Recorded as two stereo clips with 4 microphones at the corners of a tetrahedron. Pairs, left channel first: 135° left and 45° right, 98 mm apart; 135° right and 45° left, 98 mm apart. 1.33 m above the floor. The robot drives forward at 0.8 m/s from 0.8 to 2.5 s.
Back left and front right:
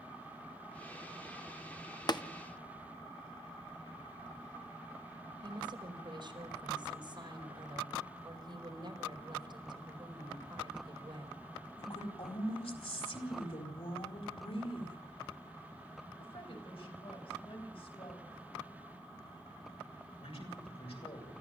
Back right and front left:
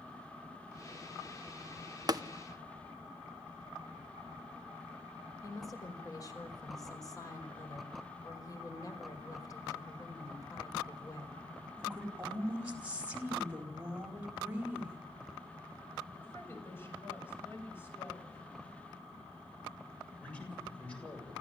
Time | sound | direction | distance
2.1 | tapping | 90° left | 0.9 m
5.4 | a woman speaking | 85° right | 4.5 m
11.8 | a woman speaking | 120° left | 4 m
16.2 | a woman speaking | 160° left | 7 m
20.2 | a man speaking | 145° left | 7 m